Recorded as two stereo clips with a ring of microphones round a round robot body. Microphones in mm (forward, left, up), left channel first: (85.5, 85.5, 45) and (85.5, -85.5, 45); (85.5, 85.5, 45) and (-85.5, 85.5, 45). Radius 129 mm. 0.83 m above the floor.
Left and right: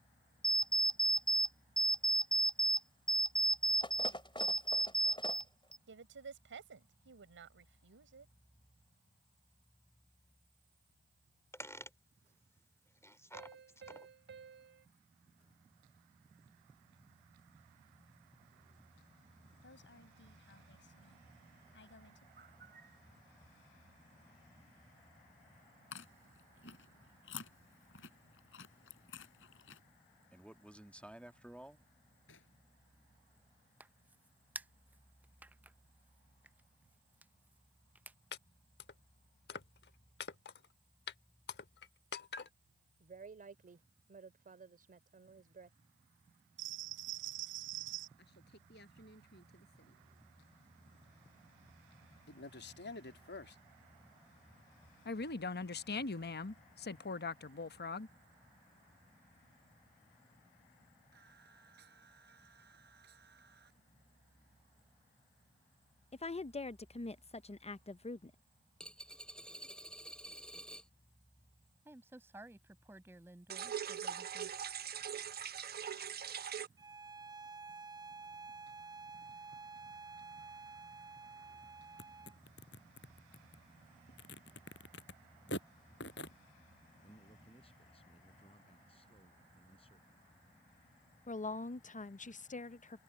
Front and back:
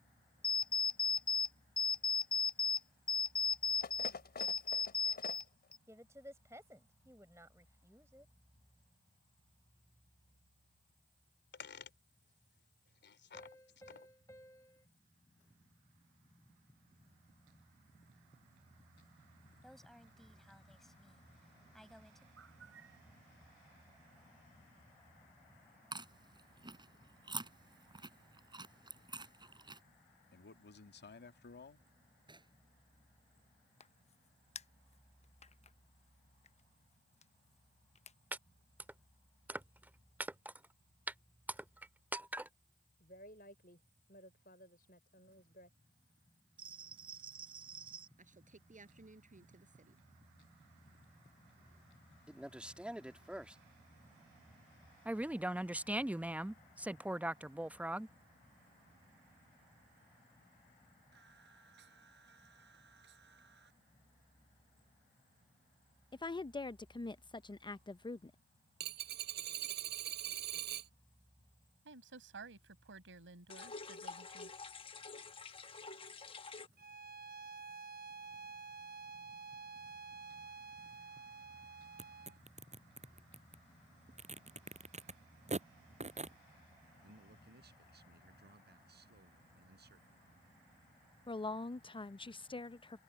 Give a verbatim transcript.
Give it to this peasant. He would not refuse it. Those are indeed how they speak. I go into... And what was inside after all? Very likely, muttered Father De Smet under his breath. I shall take the afternoon train to the city. Didn't understand it at first. I really don't understand you, ma'am, said poor Doctor Bullfrog. If I had dared to commit such an act of rudeness. I am so sorry for poor dear Lindor, said Lady Kate. For a long time she stared at her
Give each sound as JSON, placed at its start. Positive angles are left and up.
{"t": 0.4, "sound": "an alarm clock", "azimuth_deg": 30}
{"t": 5.9, "sound": "a woman speaking", "azimuth_deg": -100}
{"t": 11.5, "sound": "a squeak", "azimuth_deg": 15}
{"t": 13.3, "sound": "a piano", "azimuth_deg": -80}
{"t": 19.6, "sound": "a woman speaking", "azimuth_deg": 90}
{"t": 22.4, "sound": "a bird", "azimuth_deg": -150}
{"t": 25.9, "sound": "chewing", "azimuth_deg": 115}
{"t": 30.3, "sound": "a man speaking", "azimuth_deg": 5}
{"t": 32.3, "sound": "knocking", "azimuth_deg": 115}
{"t": 33.8, "sound": "a crack", "azimuth_deg": -15}
{"t": 38.3, "sound": "chopping", "azimuth_deg": 100}
{"t": 43.0, "sound": "a woman speaking", "azimuth_deg": -55}
{"t": 46.6, "sound": "a bell", "azimuth_deg": -110}
{"t": 48.2, "sound": "a woman speaking", "azimuth_deg": 135}
{"t": 52.3, "sound": "a man speaking", "azimuth_deg": 95}
{"t": 55.0, "sound": "a woman speaking", "azimuth_deg": 100}
{"t": 61.1, "sound": "singing", "azimuth_deg": -140}
{"t": 66.1, "sound": "a woman speaking", "azimuth_deg": 55}
{"t": 68.8, "sound": "a dropped coin", "azimuth_deg": 175}
{"t": 71.8, "sound": "a woman speaking", "azimuth_deg": -170}
{"t": 73.5, "sound": "dripping", "azimuth_deg": -65}
{"t": 76.8, "sound": "a violin", "azimuth_deg": -160}
{"t": 82.0, "sound": "tearing paper", "azimuth_deg": 130}
{"t": 87.0, "sound": "a man speaking", "azimuth_deg": 160}
{"t": 91.3, "sound": "a woman speaking", "azimuth_deg": 55}